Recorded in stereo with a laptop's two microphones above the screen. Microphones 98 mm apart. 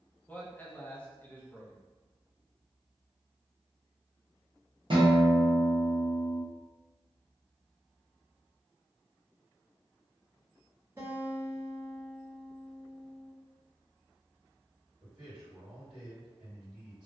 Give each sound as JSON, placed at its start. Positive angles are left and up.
{"t": 0.3, "sound": "a man speaking", "side_deg": 15, "distance_m": 0.6}
{"t": 4.9, "sound": "a guitar", "side_deg": -55, "distance_m": 0.8}
{"t": 11.0, "sound": "a guitar", "side_deg": -25, "distance_m": 1.6}
{"t": 15.0, "sound": "a man speaking", "side_deg": -10, "distance_m": 1.9}